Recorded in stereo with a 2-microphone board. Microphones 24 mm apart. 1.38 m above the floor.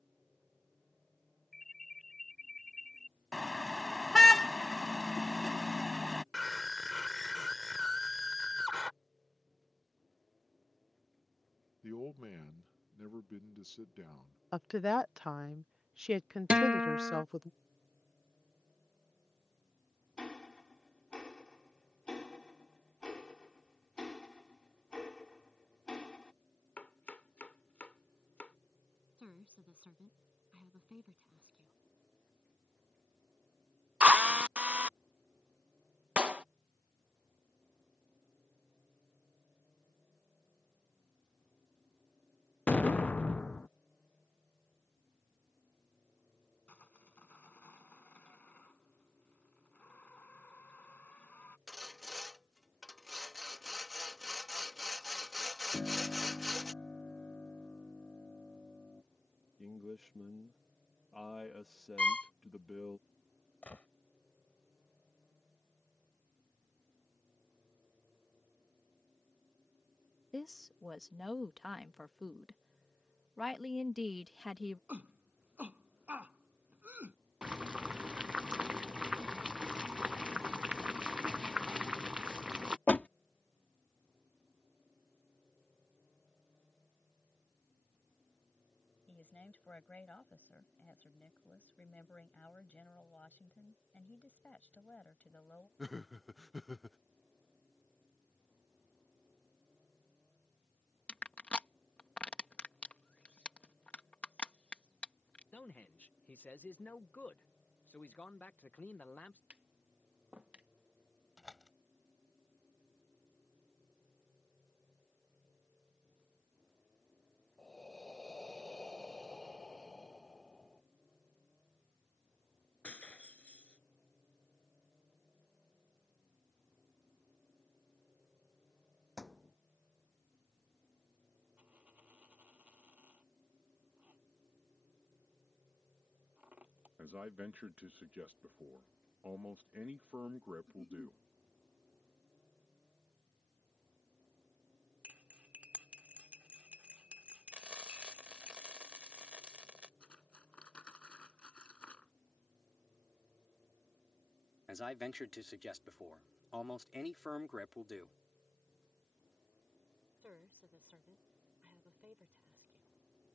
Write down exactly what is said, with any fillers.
The old man never bidden to sit down. Up to that time, she had contented herself with Sir, said the servant, I have a favor to ask you. Englishman, I assent to the bill. This was no time for food. Rightly indeed had he... He is named for a great officer, answered Nicholas, remembering our General Washington, and he dispatched a letter to the low... Stonehenge, he says, is no good, so he's gone back to clean the lamps. As I ventured to suggest before, almost any firm grip will do. As I ventured to suggest before, almost any firm grip will do. Sir, said the servant, I have a favor to ask you.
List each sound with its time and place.
1.5 s an alarm: 10° left (ahead or behind)
3.3 s a car horn: 25° left (ahead or behind)
6.3 s a scream: centre (ahead or behind)
11.8 s a man speaking: 20° left (ahead or behind)
14.5 s a woman speaking: 25° right (ahead or behind)
16.5 s a guitar: 50° right (ahead or behind)
20.2 s ticking: 35° left (ahead or behind)
26.8 s chopping: 65° left (ahead or behind)
29.2 s a woman speaking: 50° right (ahead or behind)
34.0 s a drill: 60° right (ahead or behind)
36.2 s a clap: 60° right (ahead or behind)
42.7 s an explosion: 75° left (ahead or behind)
46.7 s sawing: 90° left
51.7 s sawing: 5° left (ahead or behind)
55.7 s a piano: 45° left (ahead or behind)
59.6 s a man speaking: 10° left (ahead or behind)
62.0 s a violin: 50° left (ahead or behind)
63.6 s a gunshot: 70° left (ahead or behind)
70.3 s a woman speaking: 20° right (ahead or behind)
74.9 s a shout: 70° right (ahead or behind)
77.4 s boiling: 35° right (ahead or behind)
82.9 s a door slam: 80° left
89.1 s a woman speaking: 70° left (ahead or behind)
95.8 s laughter: 5° right (ahead or behind)
101.1 s crushing: 60° left (ahead or behind)
105.5 s a man speaking: 80° left
109.5 s tapping: 60° right (ahead or behind)
111.4 s a door slam: 25° right (ahead or behind)
117.6 s breathing: 30° left (ahead or behind)
122.8 s breaking glass: 65° left (ahead or behind)
129.2 s a thud: 5° left (ahead or behind)
131.6 s a dropped coin: 80° right
137.0 s a man speaking: 75° right (ahead or behind)
140.7 s a giggle: 15° left (ahead or behind)
145.0 s cutlery clinking: 60° right (ahead or behind)
147.5 s frying: 50° right (ahead or behind)
150.0 s cutlery clinking: 55° left (ahead or behind)
154.7 s a man speaking: 30° right (ahead or behind)
160.2 s a woman speaking: 70° right (ahead or behind)